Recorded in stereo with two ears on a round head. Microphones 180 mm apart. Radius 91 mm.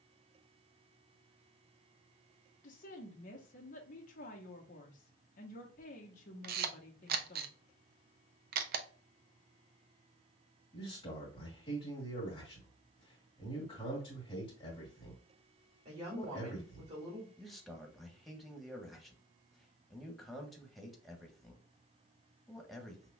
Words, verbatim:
Descend, miss, and let me try your horse, and your page, whom everybody thinks so. You start by hating the irrational, and you come to hate everything. A young or woman everything. with a little... You start by hating the irrational, and you come to hate everything. Or everything.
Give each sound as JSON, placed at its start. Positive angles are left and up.
{"t": 2.6, "sound": "a woman speaking", "side_deg": 40, "distance_m": 1.1}
{"t": 6.4, "sound": "a camera shutter", "side_deg": -45, "distance_m": 0.6}
{"t": 10.7, "sound": "a man speaking", "side_deg": 20, "distance_m": 2.0}
{"t": 15.8, "sound": "a woman speaking", "side_deg": -35, "distance_m": 2.5}
{"t": 17.4, "sound": "a man speaking", "side_deg": 0, "distance_m": 1.3}